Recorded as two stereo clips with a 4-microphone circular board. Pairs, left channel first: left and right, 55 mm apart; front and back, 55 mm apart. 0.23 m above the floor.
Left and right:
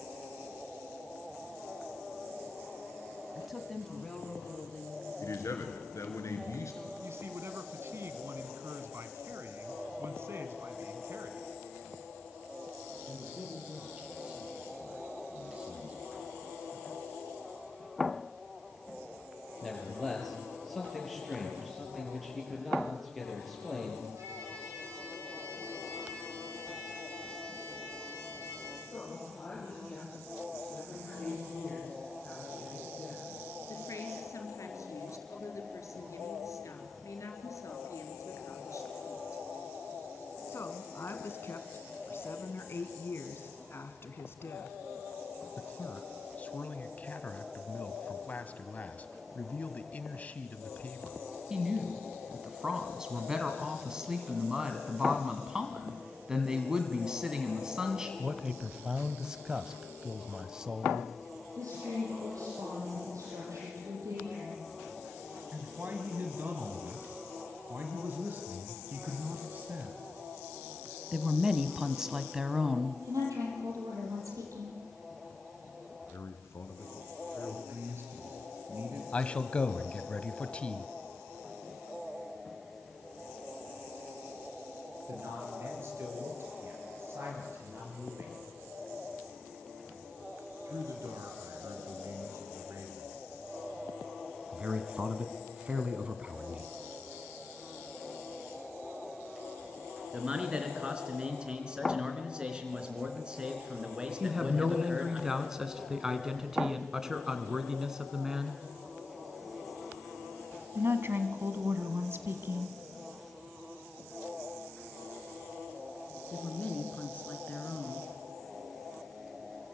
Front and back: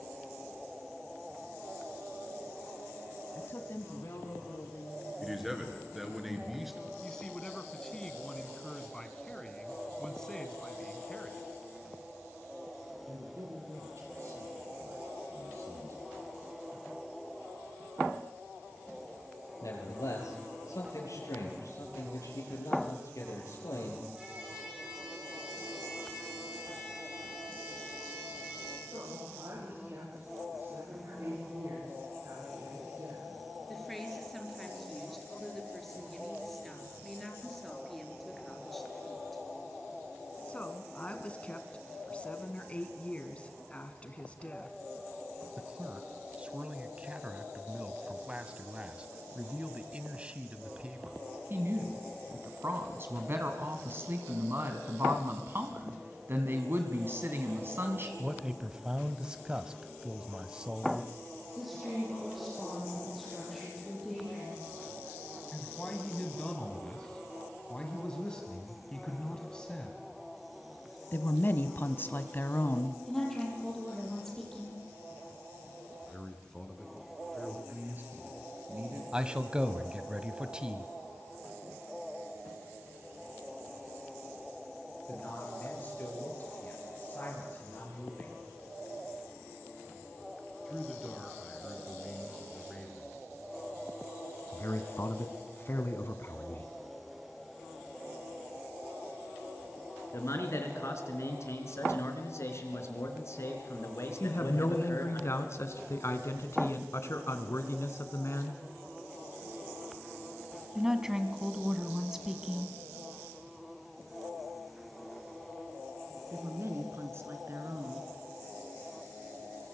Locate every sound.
3.4 s a woman speaking: 10° right, 1.2 m; by 6.2 s 20° left, 4.5 m
5.2 s a man speaking: 95° left, 4 m
7.0 s a man speaking: 75° right, 1.9 m
13.1 s a man speaking: 155° right, 6.5 m
19.6 s a man speaking: straight ahead, 6.5 m
24.1 s a trumpet: 110° right, 10 m
28.9 s a woman speaking: 160° left, 9 m
33.7 s a woman speaking: 85° left, 4.5 m
40.5 s a woman speaking: 65° left, 2.5 m
45.6 s a man speaking: 125° left, 1.2 m
51.5 s a woman speaking: 165° right, 2.0 m
58.2 s a man speaking: 140° right, 1.0 m
61.5 s a woman speaking: 90° right, 8 m
65.5 s a man speaking: 65° right, 2 m
71.1 s a woman speaking: 15° right, 1.3 m
73.1 s a woman speaking: 80° right, 7 m
76.0 s a man speaking: 80° left, 3 m
77.7 s a man speaking: 130° right, 3.5 m
79.1 s a man speaking: 130° left, 1.2 m
85.1 s a man speaking: 55° right, 4 m
90.7 s a man speaking: 85° right, 3.5 m
94.5 s a man speaking: 30° right, 1.7 m
100.1 s a man speaking: 20° right, 3.5 m
104.2 s a woman speaking: 10° right, 2 m
110.8 s a woman speaking: 105° right, 1.5 m
116.3 s a woman speaking: 150° left, 2.5 m